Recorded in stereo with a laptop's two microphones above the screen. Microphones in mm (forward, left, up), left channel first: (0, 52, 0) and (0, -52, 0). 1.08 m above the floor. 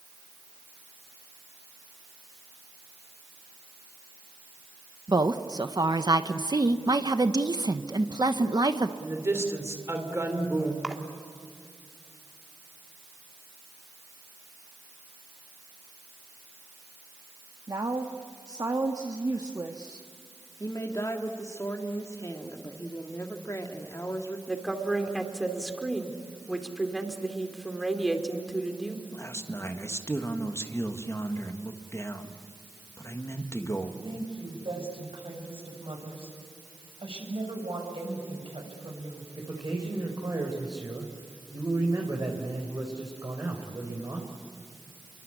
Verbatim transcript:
Both, so far as I can see, might have a decent and pleasant life of... In the distance, a gun boomed. Now, silence is useless. He may die with the sword in his hand, but he will never grant an hour's... The covering acts as a screen, which prevents the heat from radiating to the dew. Last night, I stood on those hills yonder and looked down. I meant to go. Thank you, best and kindest of mothers. I should never want anything kept from you. If occasion requires, monsieur, you will remember that man who has just gone out, will you not?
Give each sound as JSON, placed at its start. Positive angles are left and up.
{"t": 5.1, "sound": "a woman speaking", "side_deg": -40, "distance_m": 1.0}
{"t": 9.0, "sound": "a woman speaking", "side_deg": -25, "distance_m": 3.0}
{"t": 10.8, "sound": "a splash", "side_deg": -10, "distance_m": 3.0}
{"t": 17.7, "sound": "a woman speaking", "side_deg": -35, "distance_m": 1.5}
{"t": 20.6, "sound": "a woman speaking", "side_deg": 30, "distance_m": 1.9}
{"t": 24.5, "sound": "a woman speaking", "side_deg": 0, "distance_m": 3.5}
{"t": 29.1, "sound": "a man speaking", "side_deg": 25, "distance_m": 1.6}
{"t": 34.0, "sound": "a woman speaking", "side_deg": -60, "distance_m": 7.5}
{"t": 39.4, "sound": "a man speaking", "side_deg": -35, "distance_m": 4.0}